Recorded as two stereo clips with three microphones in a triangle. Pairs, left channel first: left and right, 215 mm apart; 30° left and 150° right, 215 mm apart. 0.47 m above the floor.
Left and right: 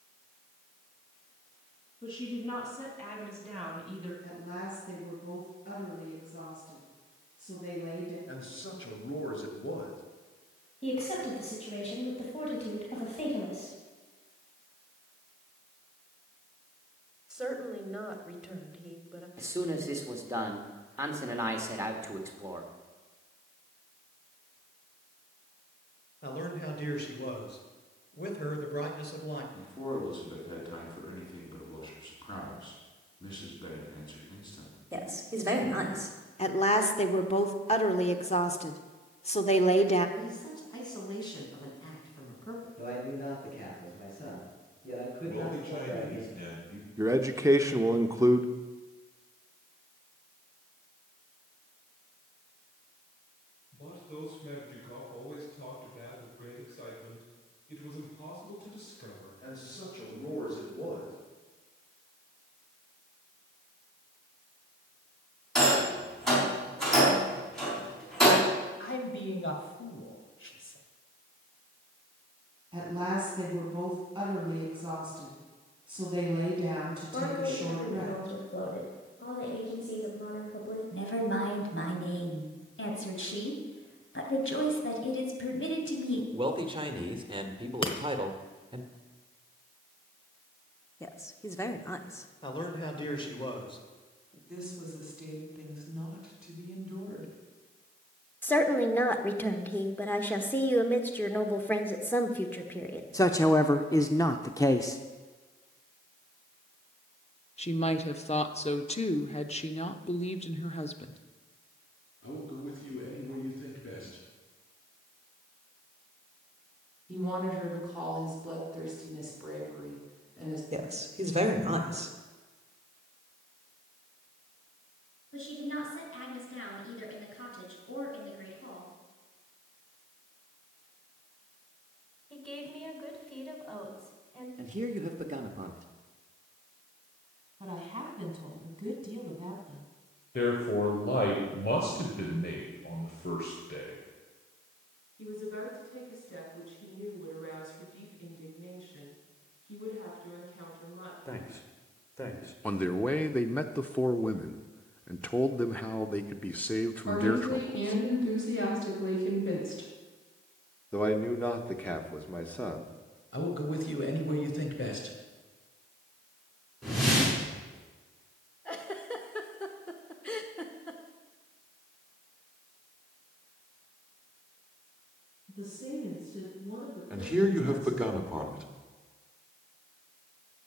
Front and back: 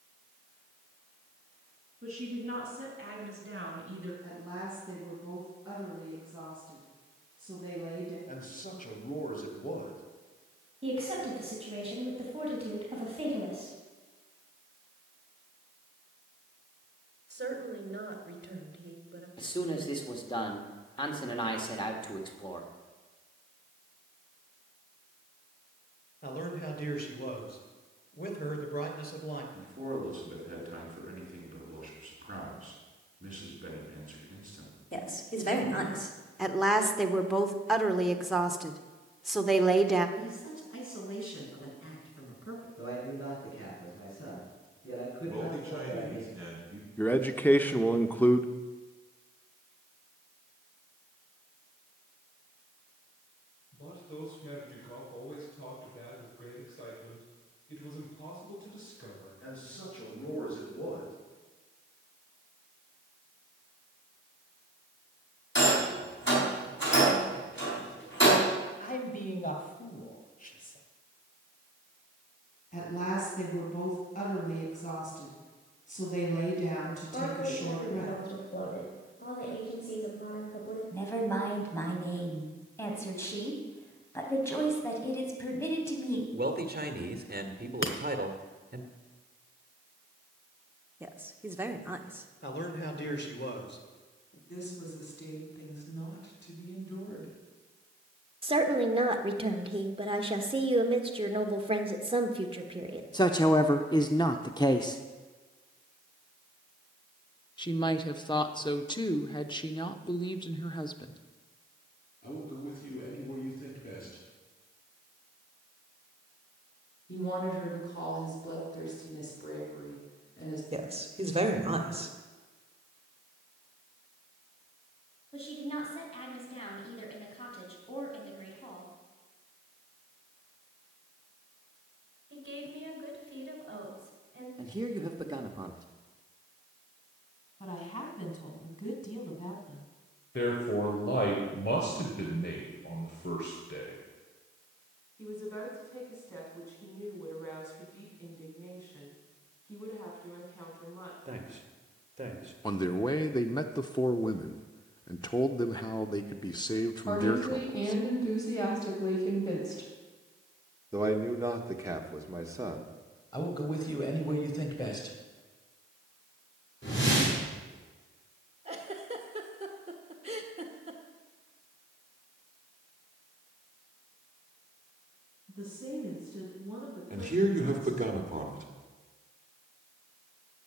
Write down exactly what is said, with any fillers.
But she did not set Agnes down either. At last they were both utterly exhausted, so they lay down. And such a roar as it was! He accepted the situation with the fortitude of a fatalist. Certainly not, returned he, but... As soon as this was done, Anson and I set out to explore. I learned how dear she was. With her, the brightness of life. Before Elizabeth had time for anything but a blush of surprise, Missus Bennet answered instantly. Yes, he's very nice. At last they were both utterly exhausted, so they lay down. It is such isolation of an act from a purpose. Though I knew not the Catholic myself, yet I could not Chinese. Your education will include but those who had Jacob always talked about with great excitement, it was impossible to discover. And such a roar as it was. I'm being a fool, she said. At last they were both utterly exhausted, so they lay down to take a short rest. All the agencies of modern public. Never mind my name, answered she, but rejoice that it is permitted to me. Wealthy Chinese and people of title and... Yes, he's very nice. I learned how dear she was. This was a state of things not to be endured. Certainly not, returned he, but I shall see you amidst your noble friends at some future period. Such, however, is not the case. She might have thought so too, had she not believed in her husband. I will go with you anywhere you think best. He wanted her to call his bloodthirstiness bravery, and his... Yes, he's very nice. But she did not set Agnes down either in the cottage or in the great hall. He gave me a good feed of oats, and... And here you have begun upon it. But I have been told a good deal about them. Therefore, light must have been made on the first day. He was about to take a step which he knew would arouse her deep indignation. He would have to encounter much. Thanks. Thanks. On their way, they met the four women and told them how they could be saved from their troubles. And enthusiastically convinced. Though I knew not the calf was my son. I will go with you anywhere you think best. The salience did one of the... And here you have begun upon it.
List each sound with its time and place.
2.0 s a woman speaking: 155° left, 3.5 m; by 4.1 s 165° right, 2.5 m
4.2 s a woman speaking: 130° left, 5.5 m
8.3 s a man speaking: 75° left, 2.5 m
10.8 s a woman speaking: 150° left, 3.5 m
17.3 s a woman speaking: 175° right, 2 m
19.4 s a man speaking: 20° right, 1.6 m
26.2 s a man speaking: 65° left, 2.5 m
29.5 s a man speaking: 160° left, 5 m
34.9 s a woman speaking: 15° right, 2.5 m
36.4 s a woman speaking: 120° left, 1.2 m
40.2 s a man speaking: 20° left, 4 m
42.8 s a man speaking: 40° left, 5.5 m
45.2 s a man speaking: 135° left, 5 m
47.0 s a man speaking: 40° right, 0.8 m
53.7 s a man speaking: 50° left, 7.5 m
59.4 s a man speaking: 20° left, 8 m
65.5 s a rattle: straight ahead, 5 m
68.8 s a man speaking: 75° left, 2.5 m
72.7 s a woman speaking: 20° right, 5.5 m
77.1 s a woman speaking: 65° left, 2 m
80.9 s a woman speaking: 105° left, 2.5 m
86.3 s a man speaking: 150° right, 1.5 m
87.8 s breaking glass: 30° left, 1.2 m
91.0 s a woman speaking: 145° left, 1.0 m
92.4 s a man speaking: 30° left, 2 m
94.5 s a woman speaking: 5° right, 4.5 m
98.4 s a woman speaking: 165° left, 1.3 m
103.1 s a man speaking: 50° left, 0.7 m
107.6 s a woman speaking: 75° left, 0.8 m
112.2 s a man speaking: 75° left, 6.5 m
117.1 s a woman speaking: 5° right, 5.5 m
120.7 s a woman speaking: 115° right, 1.5 m
125.3 s a woman speaking: 90° left, 3.5 m
132.3 s a woman speaking: 175° left, 3 m
134.6 s a man speaking: 95° right, 0.9 m
137.6 s a woman speaking: 25° right, 3.5 m
140.3 s a man speaking: 55° left, 1.7 m
145.2 s a woman speaking: 110° left, 5 m
151.2 s a man speaking: 165° left, 1.7 m
152.6 s a man speaking: 25° left, 0.7 m
157.1 s a woman speaking: 100° left, 2.5 m
160.9 s a man speaking: 160° left, 1.1 m
163.3 s a man speaking: 100° left, 2.5 m
166.8 s a whoosh: straight ahead, 6 m
168.7 s a giggle: 170° left, 1.4 m
175.5 s a woman speaking: 130° left, 5.5 m
177.1 s a man speaking: 175° right, 1.8 m